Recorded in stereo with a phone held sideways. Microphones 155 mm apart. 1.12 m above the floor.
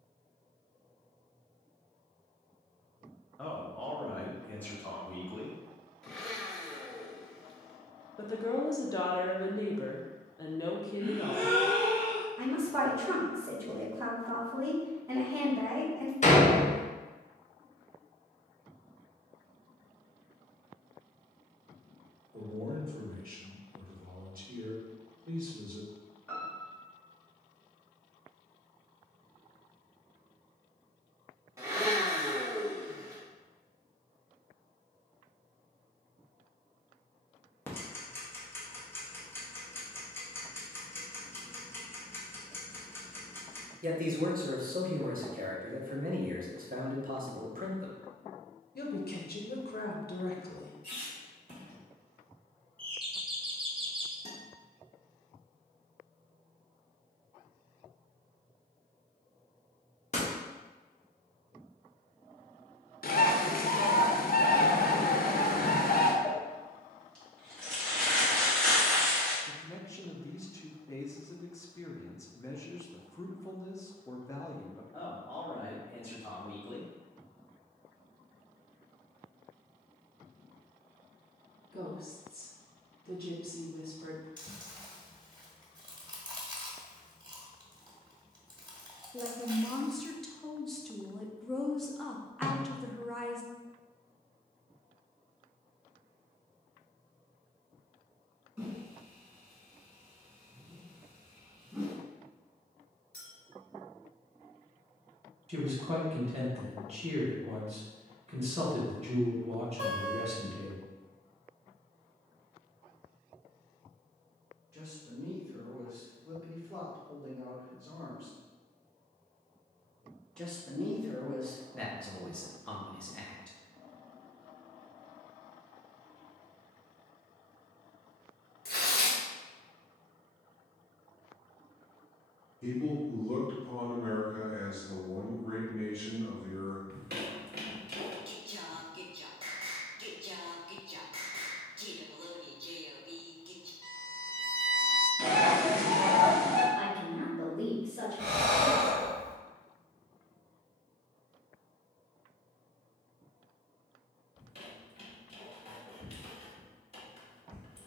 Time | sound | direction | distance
3.4 | a man speaking | 5° left (ahead or behind) | 0.7 m
6.0 | a blender | 5° left (ahead or behind) | 0.7 m
8.2 | a woman speaking | 20° left (ahead or behind) | 0.5 m
11.0 | a gasp | 10° left (ahead or behind) | 1.3 m
12.4 | a woman speaking | 15° right (ahead or behind) | 1.3 m
16.2 | a door slam | 45° left (ahead or behind) | 0.8 m
22.3 | a man speaking | 60° right (ahead or behind) | 1.4 m
26.3 | a piano | 10° left (ahead or behind) | 1.5 m
31.6 | a blender | 15° right (ahead or behind) | 0.9 m
37.7 | ticking | 15° left (ahead or behind) | 0.8 m
43.8 | a man speaking | 60° right (ahead or behind) | 0.8 m
48.8 | a woman speaking | 75° left (ahead or behind) | 0.8 m
50.8 | a squeak | 40° left (ahead or behind) | 1.8 m
52.8 | a doorbell | 35° right (ahead or behind) | 0.6 m
54.2 | a guitar | 40° right (ahead or behind) | 0.8 m
60.1 | a door slam | 45° left (ahead or behind) | 1.1 m
63.0 | a bird | 65° left (ahead or behind) | 0.5 m
66.2 | crumpling | 5° left (ahead or behind) | 1.4 m
69.5 | a man speaking | 20° left (ahead or behind) | 0.6 m
74.9 | a man speaking | 40° left (ahead or behind) | 1.5 m
81.7 | a woman speaking | 65° left (ahead or behind) | 1.6 m
84.4 | chewing | 25° right (ahead or behind) | 1.1 m
89.1 | a woman speaking | centre (ahead or behind) | 0.6 m
92.4 | a snare drum | 15° right (ahead or behind) | 0.6 m
98.6 | a whoosh | 15° right (ahead or behind) | 1.1 m
103.1 | a clink | 65° left (ahead or behind) | 1.9 m
105.5 | a man speaking | 40° right (ahead or behind) | 1.0 m
109.8 | a guitar | 40° left (ahead or behind) | 1.8 m
114.7 | a man speaking | 5° right (ahead or behind) | 1.5 m
120.4 | a man speaking | 5° left (ahead or behind) | 1.0 m
121.7 | a man speaking | 5° left (ahead or behind) | 0.9 m
128.7 | tearing paper | 65° left (ahead or behind) | 1.2 m
132.6 | a man speaking | 40° left (ahead or behind) | 1.3 m
136.9 | a squeak | 80° right | 0.8 m
138.3 | singing | 35° right (ahead or behind) | 0.6 m
143.8 | a violin | 20° left (ahead or behind) | 0.7 m
145.2 | a bird | 65° right (ahead or behind) | 1.3 m
146.8 | a woman speaking | 50° left (ahead or behind) | 1.8 m
148.2 | breathing | 70° right (ahead or behind) | 1.5 m
154.4 | a squeak | 40° right (ahead or behind) | 1.4 m